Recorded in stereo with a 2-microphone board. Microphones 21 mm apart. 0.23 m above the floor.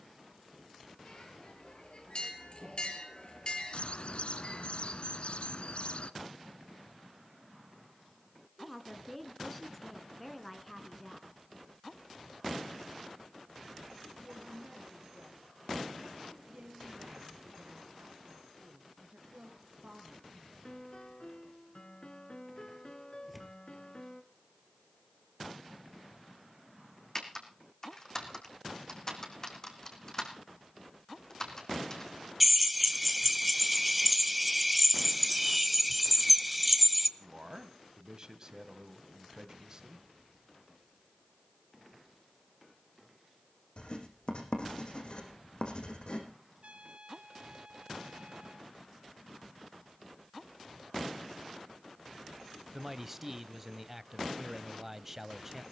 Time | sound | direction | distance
1.1 | a bell | 50° left (ahead or behind) | 5.5 m
3.7 | a bird | 70° left (ahead or behind) | 1.2 m
8.6 | a woman speaking | 5° left (ahead or behind) | 3 m
14.1 | a woman speaking | 70° right (ahead or behind) | 3.5 m
20.6 | a piano | 45° left (ahead or behind) | 1.4 m
23.2 | tearing paper | centre (ahead or behind) | 2.5 m
27.1 | typing on a keyboard | 25° left (ahead or behind) | 3 m
32.4 | a drill | centre (ahead or behind) | 1.3 m
37.2 | a man speaking | 30° right (ahead or behind) | 1.8 m
43.8 | writing | 50° left (ahead or behind) | 4.5 m
46.6 | a trumpet | 80° right | 4.5 m
52.7 | a man speaking | 10° right (ahead or behind) | 1.0 m